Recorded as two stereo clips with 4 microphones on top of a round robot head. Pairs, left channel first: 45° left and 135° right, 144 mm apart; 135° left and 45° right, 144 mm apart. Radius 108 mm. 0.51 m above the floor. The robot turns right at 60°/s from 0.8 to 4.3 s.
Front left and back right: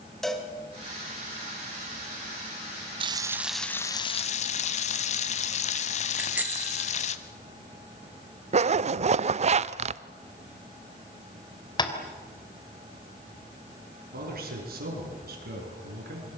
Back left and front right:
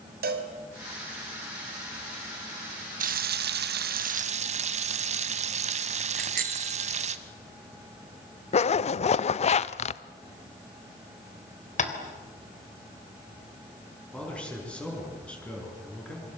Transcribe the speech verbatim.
Father said so. Let's go. Okay.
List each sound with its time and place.
0.2 s a cowbell: 40° right, 3 m
3.0 s frying: 80° right, 1.1 m; by 7.2 s straight ahead, 1.1 m
6.2 s a bicycle bell: 55° right, 2.5 m
8.5 s a zipper: straight behind, 0.6 m
11.8 s tapping: 105° left, 3 m
14.1 s a man speaking: 145° right, 8 m